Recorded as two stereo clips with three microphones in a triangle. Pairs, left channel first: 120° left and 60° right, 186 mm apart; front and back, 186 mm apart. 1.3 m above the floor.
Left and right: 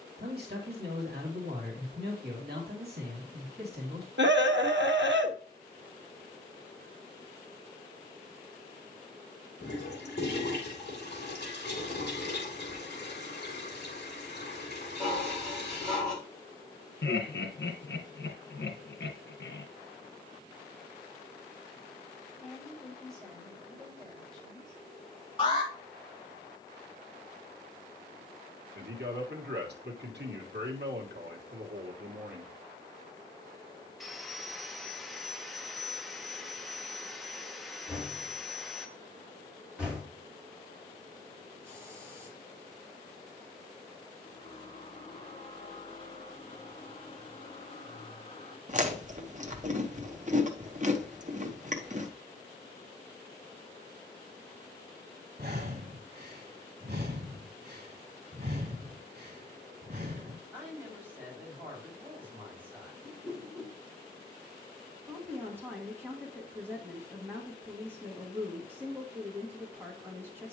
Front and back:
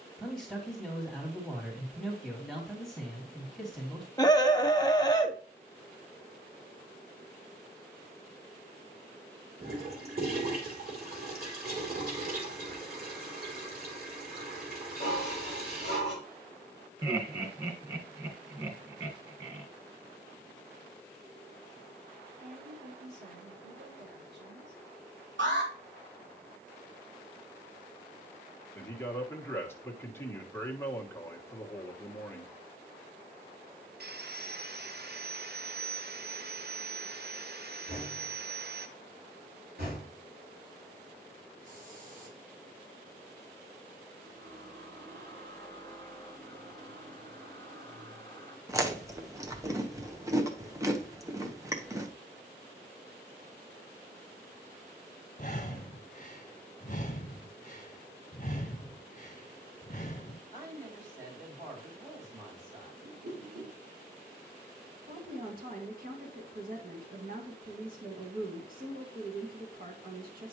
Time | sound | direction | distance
0.2 | a man speaking | 95° right | 2.5 m
4.2 | a scream | 70° right | 1.3 m
9.6 | a toilet flushing | 145° left | 3 m
15.0 | dishes clattering | 155° right | 4.5 m
17.0 | laughter | 110° left | 1.4 m
22.4 | a woman speaking | 150° right | 4.5 m
25.4 | an alarm | 175° right | 3.5 m
28.8 | a man speaking | 80° right | 1.5 m
34.0 | sawing | 150° right | 0.7 m
37.9 | knocking | 145° right | 3 m
41.6 | a hiss | 135° right | 5.5 m
44.2 | a squeak | straight behind | 5 m
48.7 | chewing | 105° right | 1.1 m
55.4 | breathing | 45° right | 2.0 m
60.5 | a woman speaking | 140° right | 5.5 m
63.0 | a whoosh | 150° right | 5 m
65.1 | a woman speaking | 140° right | 1.8 m